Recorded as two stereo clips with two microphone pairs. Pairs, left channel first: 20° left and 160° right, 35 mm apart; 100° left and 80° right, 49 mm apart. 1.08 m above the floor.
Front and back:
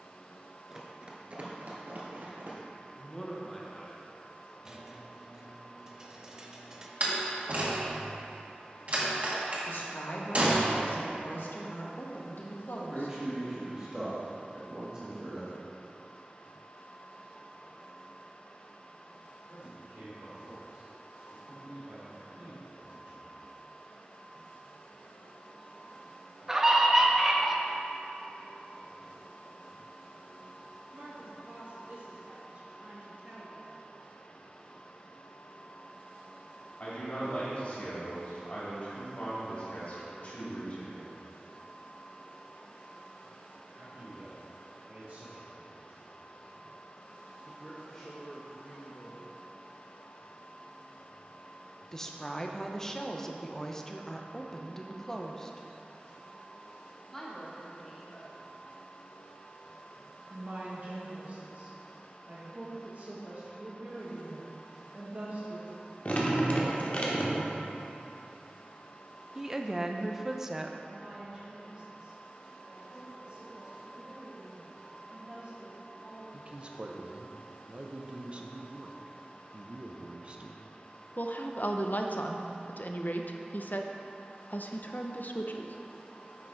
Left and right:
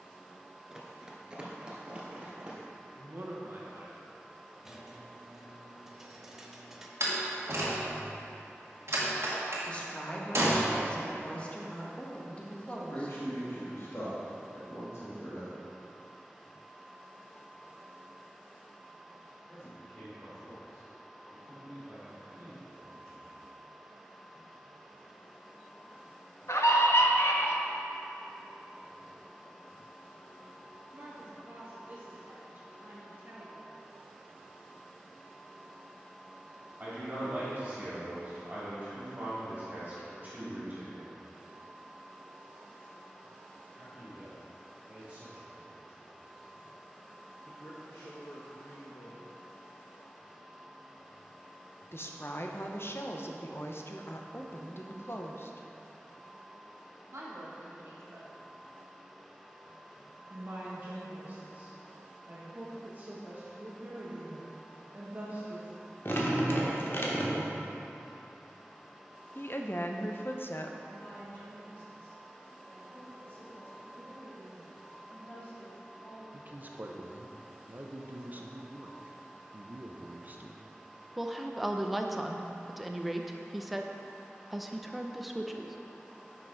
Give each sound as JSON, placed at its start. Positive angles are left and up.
{"t": 0.7, "sound": "running footsteps", "azimuth_deg": -130, "distance_m": 1.0}
{"t": 3.0, "sound": "a man speaking", "azimuth_deg": -55, "distance_m": 1.3}
{"t": 4.6, "sound": "a squeak", "azimuth_deg": -145, "distance_m": 0.8}
{"t": 7.0, "sound": "a door slam", "azimuth_deg": -115, "distance_m": 1.6}
{"t": 9.7, "sound": "a woman speaking", "azimuth_deg": 35, "distance_m": 1.3}
{"t": 12.9, "sound": "a man speaking", "azimuth_deg": 130, "distance_m": 1.7}
{"t": 19.5, "sound": "a man speaking", "azimuth_deg": 170, "distance_m": 3.0}
{"t": 26.5, "sound": "a scream", "azimuth_deg": 125, "distance_m": 1.0}
{"t": 30.9, "sound": "a woman speaking", "azimuth_deg": -125, "distance_m": 2.0}
{"t": 36.8, "sound": "a man speaking", "azimuth_deg": -20, "distance_m": 2.5}
{"t": 43.7, "sound": "a man speaking", "azimuth_deg": -140, "distance_m": 2.5}
{"t": 47.5, "sound": "a man speaking", "azimuth_deg": 100, "distance_m": 1.1}
{"t": 51.9, "sound": "a woman speaking", "azimuth_deg": 95, "distance_m": 0.7}
{"t": 57.1, "sound": "a woman speaking", "azimuth_deg": -65, "distance_m": 1.5}
{"t": 60.3, "sound": "a woman speaking", "azimuth_deg": -130, "distance_m": 1.5}
{"t": 66.0, "sound": "dripping", "azimuth_deg": 65, "distance_m": 1.1}
{"t": 69.3, "sound": "a woman speaking", "azimuth_deg": 130, "distance_m": 0.6}
{"t": 70.9, "sound": "a woman speaking", "azimuth_deg": 140, "distance_m": 3.0}
{"t": 76.3, "sound": "a man speaking", "azimuth_deg": -120, "distance_m": 0.7}
{"t": 81.2, "sound": "a woman speaking", "azimuth_deg": 5, "distance_m": 0.5}